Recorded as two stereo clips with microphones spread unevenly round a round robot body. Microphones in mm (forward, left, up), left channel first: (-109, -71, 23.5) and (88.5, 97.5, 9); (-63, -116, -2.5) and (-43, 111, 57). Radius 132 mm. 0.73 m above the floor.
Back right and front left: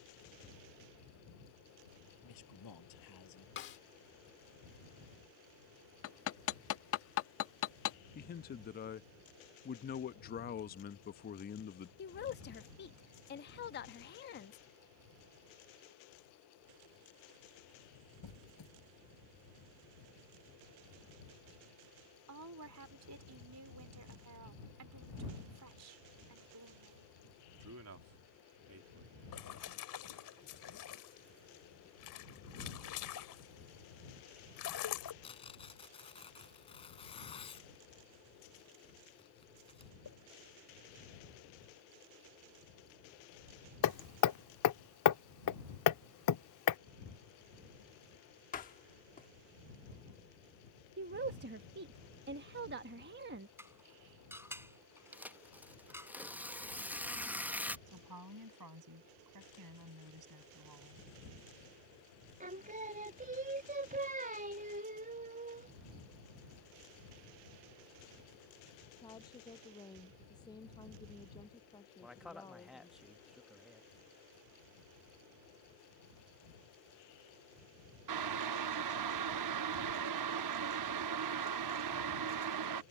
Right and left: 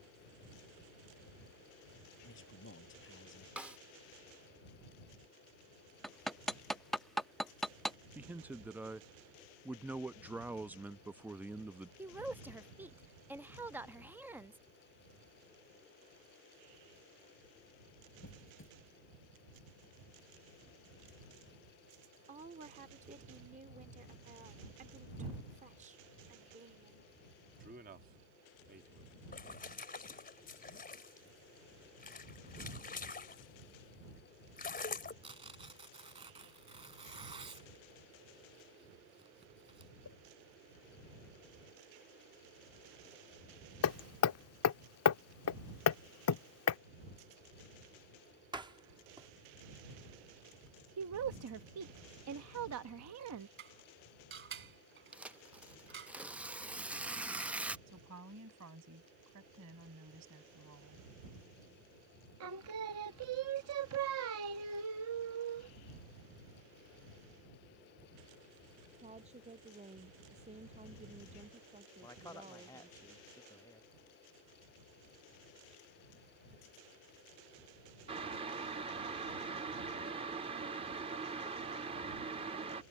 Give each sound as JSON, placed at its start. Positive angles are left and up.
{"t": 2.2, "sound": "a man speaking", "azimuth_deg": -130}
{"t": 3.6, "sound": "a snare drum", "azimuth_deg": 175}
{"t": 6.0, "sound": "hammering", "azimuth_deg": 180}
{"t": 8.2, "sound": "a man speaking", "azimuth_deg": -175}
{"t": 12.0, "sound": "a woman speaking", "azimuth_deg": 175}
{"t": 18.2, "sound": "a squeak", "azimuth_deg": -130}
{"t": 22.3, "sound": "a woman speaking", "azimuth_deg": 20}
{"t": 27.6, "sound": "a man speaking", "azimuth_deg": 25}
{"t": 29.3, "sound": "a splash", "azimuth_deg": -145}
{"t": 35.2, "sound": "tearing paper", "azimuth_deg": 150}
{"t": 40.0, "sound": "a pop", "azimuth_deg": -110}
{"t": 43.8, "sound": "hammering", "azimuth_deg": -120}
{"t": 48.5, "sound": "a door slam", "azimuth_deg": 160}
{"t": 51.0, "sound": "a woman speaking", "azimuth_deg": 75}
{"t": 53.6, "sound": "dishes clattering", "azimuth_deg": 120}
{"t": 55.1, "sound": "tearing paper", "azimuth_deg": -25}
{"t": 57.9, "sound": "a woman speaking", "azimuth_deg": 50}
{"t": 62.4, "sound": "singing", "azimuth_deg": 90}
{"t": 69.0, "sound": "a woman speaking", "azimuth_deg": 145}
{"t": 72.0, "sound": "a man speaking", "azimuth_deg": -45}
{"t": 78.1, "sound": "boiling", "azimuth_deg": 20}